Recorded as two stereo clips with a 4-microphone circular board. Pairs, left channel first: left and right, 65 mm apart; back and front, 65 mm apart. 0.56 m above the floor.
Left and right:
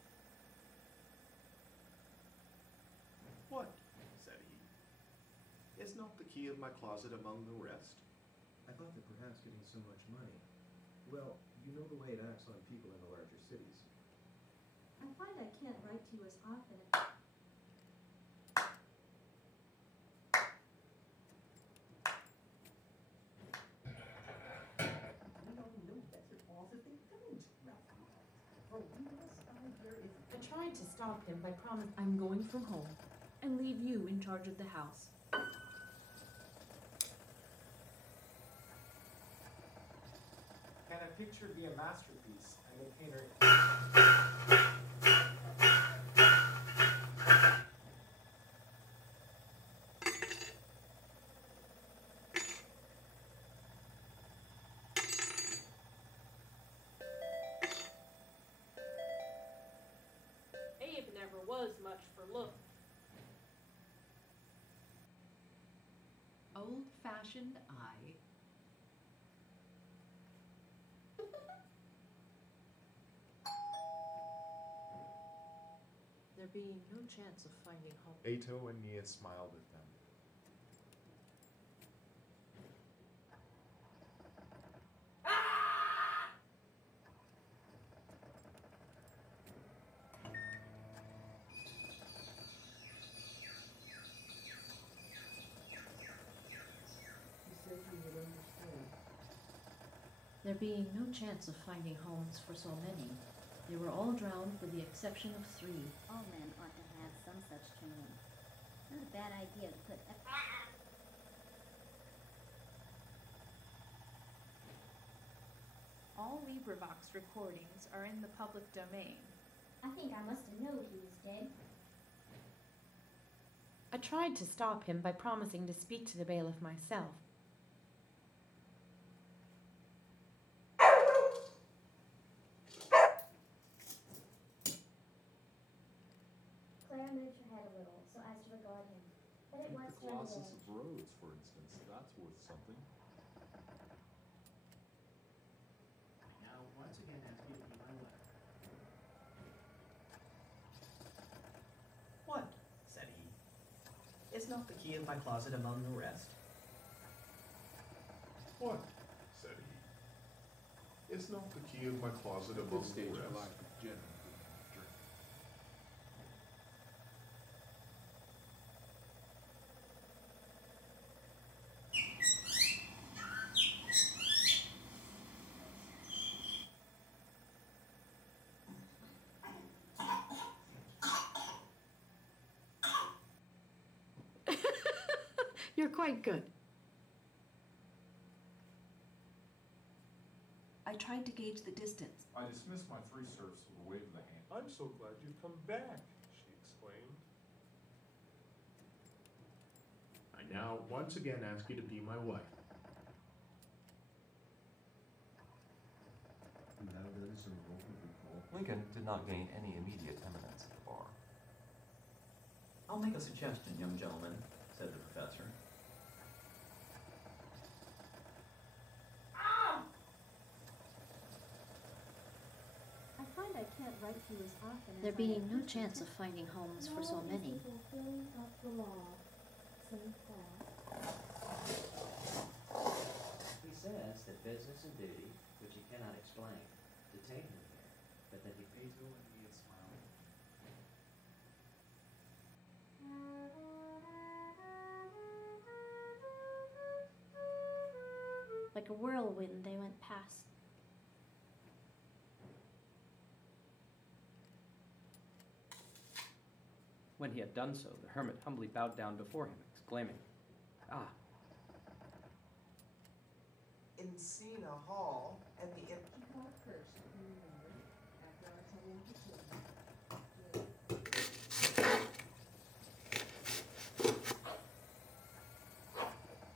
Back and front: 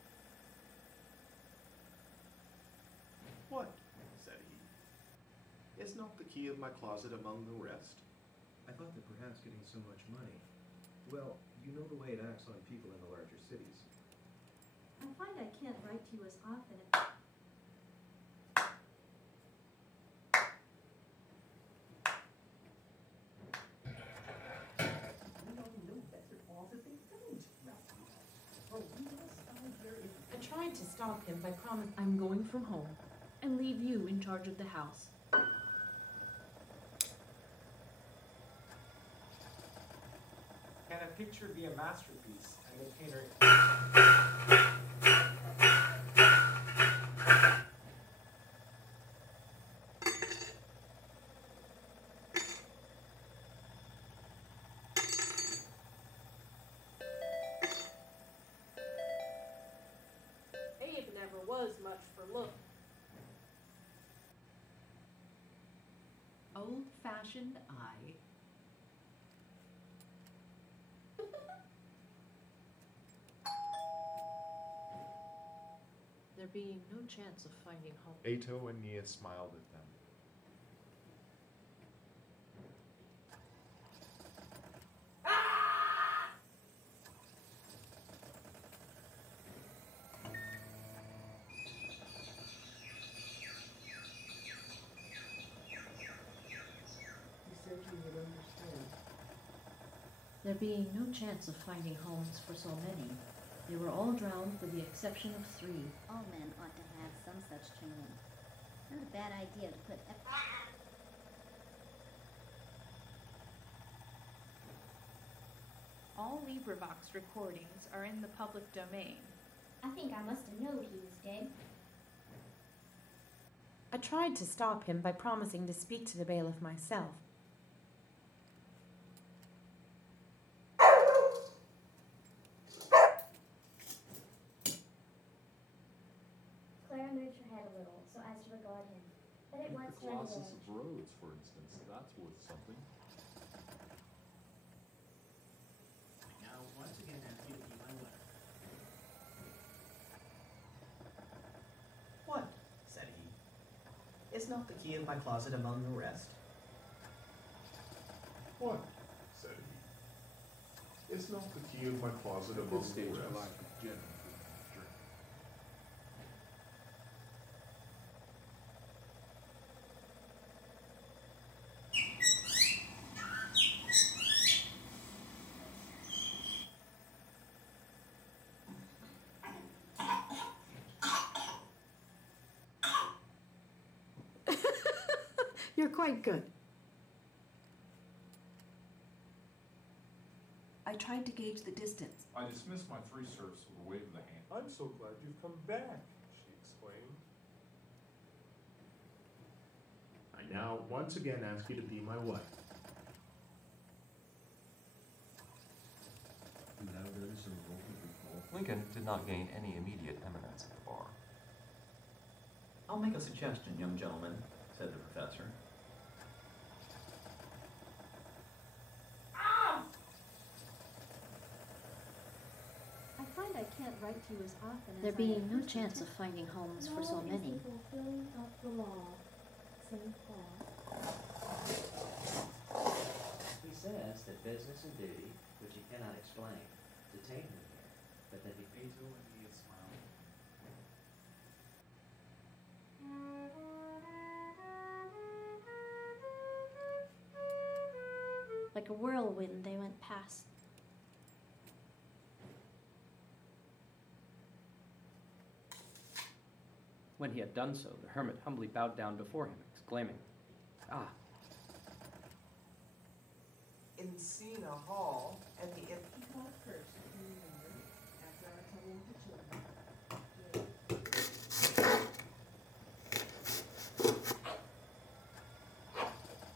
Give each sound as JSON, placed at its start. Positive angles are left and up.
{"t": 3.5, "sound": "a man speaking", "azimuth_deg": 45, "distance_m": 1.6}
{"t": 8.7, "sound": "a man speaking", "azimuth_deg": 85, "distance_m": 5.5}
{"t": 15.0, "sound": "a woman speaking", "azimuth_deg": 85, "distance_m": 5.5}
{"t": 16.9, "sound": "a clap", "azimuth_deg": 110, "distance_m": 2.0}
{"t": 23.9, "sound": "a cupboard door", "azimuth_deg": 120, "distance_m": 1.4}
{"t": 25.2, "sound": "a man speaking", "azimuth_deg": 70, "distance_m": 3.0}
{"t": 30.3, "sound": "a woman speaking", "azimuth_deg": 85, "distance_m": 2.5}
{"t": 32.0, "sound": "a woman speaking", "azimuth_deg": -50, "distance_m": 0.8}
{"t": 35.3, "sound": "a piano", "azimuth_deg": -10, "distance_m": 2.5}
{"t": 37.0, "sound": "scissors", "azimuth_deg": 90, "distance_m": 1.0}
{"t": 40.9, "sound": "a man speaking", "azimuth_deg": 75, "distance_m": 3.5}
{"t": 43.4, "sound": "hammering", "azimuth_deg": 125, "distance_m": 0.7}
{"t": 50.0, "sound": "cutlery clinking", "azimuth_deg": -5, "distance_m": 1.0}
{"t": 57.0, "sound": "a ringtone", "azimuth_deg": -110, "distance_m": 0.8}
{"t": 60.8, "sound": "a woman speaking", "azimuth_deg": -20, "distance_m": 2.0}
{"t": 66.5, "sound": "a woman speaking", "azimuth_deg": 150, "distance_m": 1.4}
{"t": 71.2, "sound": "laughter", "azimuth_deg": 45, "distance_m": 3.0}
{"t": 73.4, "sound": "a doorbell", "azimuth_deg": 75, "distance_m": 5.0}
{"t": 76.4, "sound": "a woman speaking", "azimuth_deg": 115, "distance_m": 1.0}
{"t": 78.2, "sound": "a man speaking", "azimuth_deg": 120, "distance_m": 1.1}
{"t": 85.2, "sound": "a scream", "azimuth_deg": 40, "distance_m": 1.6}
{"t": 90.1, "sound": "a microwave", "azimuth_deg": 135, "distance_m": 0.5}
{"t": 91.5, "sound": "a bird", "azimuth_deg": 100, "distance_m": 4.5}
{"t": 97.5, "sound": "a woman speaking", "azimuth_deg": 105, "distance_m": 3.5}
{"t": 100.4, "sound": "a woman speaking", "azimuth_deg": -25, "distance_m": 1.1}
{"t": 106.1, "sound": "a woman speaking", "azimuth_deg": 70, "distance_m": 0.8}
{"t": 110.2, "sound": "a cat meowing", "azimuth_deg": -30, "distance_m": 2.0}
{"t": 116.2, "sound": "a woman speaking", "azimuth_deg": -60, "distance_m": 1.0}
{"t": 119.8, "sound": "a woman speaking", "azimuth_deg": 105, "distance_m": 3.5}
{"t": 123.9, "sound": "a woman speaking", "azimuth_deg": -150, "distance_m": 0.8}
{"t": 130.8, "sound": "a dog barking", "azimuth_deg": 15, "distance_m": 0.7}
{"t": 133.2, "sound": "scissors", "azimuth_deg": 70, "distance_m": 3.5}
{"t": 136.8, "sound": "a woman speaking", "azimuth_deg": 95, "distance_m": 2.5}
{"t": 139.7, "sound": "a man speaking", "azimuth_deg": -50, "distance_m": 1.0}
{"t": 146.2, "sound": "a man speaking", "azimuth_deg": 80, "distance_m": 4.5}
{"t": 152.3, "sound": "a man speaking", "azimuth_deg": 40, "distance_m": 3.0}
{"t": 158.6, "sound": "a man speaking", "azimuth_deg": 15, "distance_m": 1.9}
{"t": 162.6, "sound": "a man speaking", "azimuth_deg": -40, "distance_m": 1.2}
{"t": 171.9, "sound": "a bird", "azimuth_deg": -135, "distance_m": 1.3}
{"t": 178.7, "sound": "a cough", "azimuth_deg": 80, "distance_m": 5.0}
{"t": 184.2, "sound": "a giggle", "azimuth_deg": -160, "distance_m": 0.6}
{"t": 190.9, "sound": "a woman speaking", "azimuth_deg": 145, "distance_m": 1.3}
{"t": 192.3, "sound": "a man speaking", "azimuth_deg": 70, "distance_m": 3.5}
{"t": 194.5, "sound": "a man speaking", "azimuth_deg": -10, "distance_m": 2.0}
{"t": 200.3, "sound": "a man speaking", "azimuth_deg": 35, "distance_m": 1.3}
{"t": 206.8, "sound": "a man speaking", "azimuth_deg": 75, "distance_m": 5.0}
{"t": 208.5, "sound": "a man speaking", "azimuth_deg": -100, "distance_m": 1.5}
{"t": 212.9, "sound": "a man speaking", "azimuth_deg": 60, "distance_m": 2.0}
{"t": 219.3, "sound": "a shout", "azimuth_deg": 105, "distance_m": 1.8}
{"t": 223.2, "sound": "a woman speaking", "azimuth_deg": 100, "distance_m": 1.0}
{"t": 225.0, "sound": "a woman speaking", "azimuth_deg": 160, "distance_m": 0.7}
{"t": 226.8, "sound": "a woman speaking", "azimuth_deg": 85, "distance_m": 5.5}
{"t": 230.6, "sound": "footsteps", "azimuth_deg": 15, "distance_m": 2.5}
{"t": 233.6, "sound": "a man speaking", "azimuth_deg": 60, "distance_m": 2.0}
{"t": 238.7, "sound": "a man speaking", "azimuth_deg": 70, "distance_m": 4.5}
{"t": 243.0, "sound": "a flute", "azimuth_deg": 75, "distance_m": 2.0}
{"t": 248.8, "sound": "a woman speaking", "azimuth_deg": 115, "distance_m": 0.9}
{"t": 255.7, "sound": "chewing", "azimuth_deg": 40, "distance_m": 2.0}
{"t": 257.2, "sound": "a man speaking", "azimuth_deg": 45, "distance_m": 0.9}
{"t": 264.0, "sound": "a woman speaking", "azimuth_deg": 55, "distance_m": 2.5}
{"t": 266.1, "sound": "a woman speaking", "azimuth_deg": 105, "distance_m": 3.5}
{"t": 269.5, "sound": "knocking", "azimuth_deg": 90, "distance_m": 3.5}
{"t": 271.1, "sound": "chopping", "azimuth_deg": 170, "distance_m": 0.5}
{"t": 274.4, "sound": "a zipper", "azimuth_deg": 85, "distance_m": 4.0}